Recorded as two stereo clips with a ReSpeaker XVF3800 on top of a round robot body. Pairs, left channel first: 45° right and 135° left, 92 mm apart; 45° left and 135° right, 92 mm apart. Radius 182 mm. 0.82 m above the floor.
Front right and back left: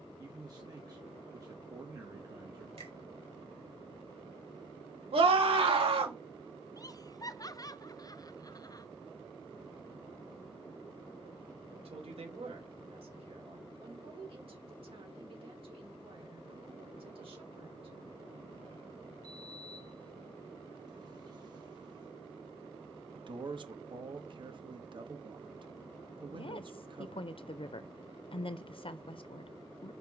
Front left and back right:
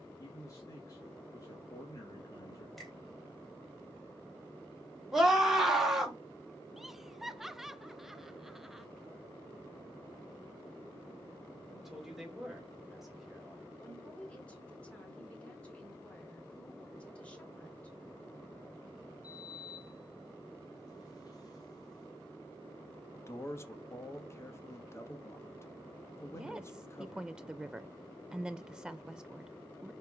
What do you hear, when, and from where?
0.2 s a man speaking: 90° left, 1.5 m
2.8 s a finger snap: 130° left, 3.5 m
5.1 s a scream: 140° left, 2.5 m
6.8 s laughter: 50° right, 0.8 m
11.7 s a man speaking: 135° left, 2.5 m
13.8 s a woman speaking: 120° left, 3.5 m
19.2 s a sliding door: 90° left, 2.0 m
23.1 s a man speaking: 105° left, 1.4 m
26.3 s a woman speaking: 55° right, 0.5 m